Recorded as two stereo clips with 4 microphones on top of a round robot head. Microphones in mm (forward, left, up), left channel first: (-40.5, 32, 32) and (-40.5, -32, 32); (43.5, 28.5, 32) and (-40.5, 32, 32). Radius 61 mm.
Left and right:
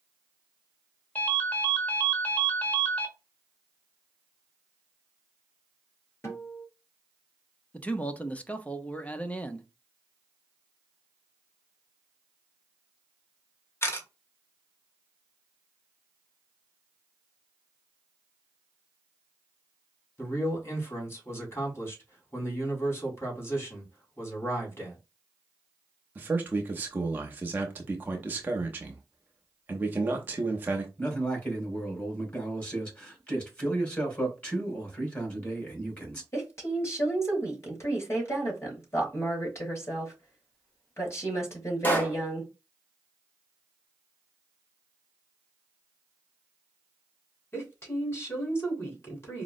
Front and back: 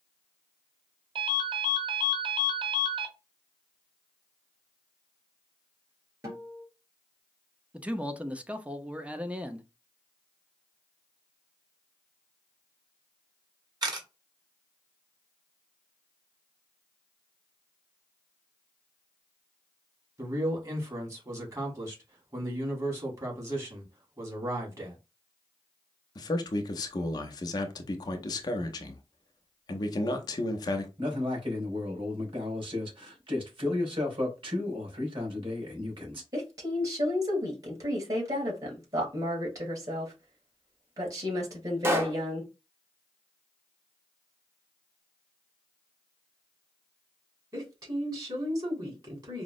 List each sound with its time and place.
1.1 s a ringtone: 155° left, 1.2 m
6.2 s a guitar: 135° left, 3 m
7.7 s a man speaking: 125° left, 0.7 m
13.8 s a camera shutter: 140° left, 1.4 m
20.2 s a man speaking: 135° left, 2 m
26.1 s a man speaking: 30° right, 0.7 m
31.0 s a man speaking: 155° left, 3 m
36.3 s a woman speaking: 135° left, 3 m
41.8 s a pop: 135° left, 1.0 m
47.5 s a woman speaking: 140° left, 2.5 m